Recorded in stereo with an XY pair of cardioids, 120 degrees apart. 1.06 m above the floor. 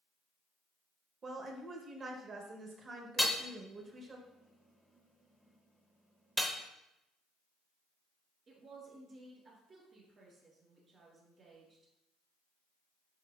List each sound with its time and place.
1.2 s a woman speaking: 40° right, 0.9 m
3.2 s hammering: straight ahead, 0.6 m
8.5 s a woman speaking: 40° right, 1.7 m